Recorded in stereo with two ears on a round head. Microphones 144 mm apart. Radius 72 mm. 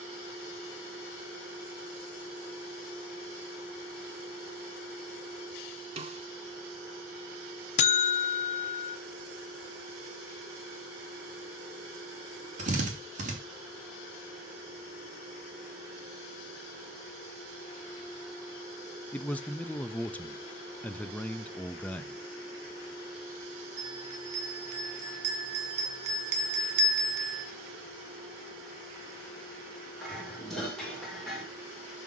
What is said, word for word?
It was the middle of autumn, and had rained all day.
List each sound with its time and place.
6.0 s a snare drum: 40° right (ahead or behind), 0.9 m
7.8 s a buzzer: 45° left (ahead or behind), 0.6 m
12.6 s a drill: 50° right (ahead or behind), 2.5 m
19.1 s a man speaking: 10° left (ahead or behind), 0.5 m
23.8 s a bell: 75° right (ahead or behind), 1.6 m
30.0 s dishes clattering: centre (ahead or behind), 2.5 m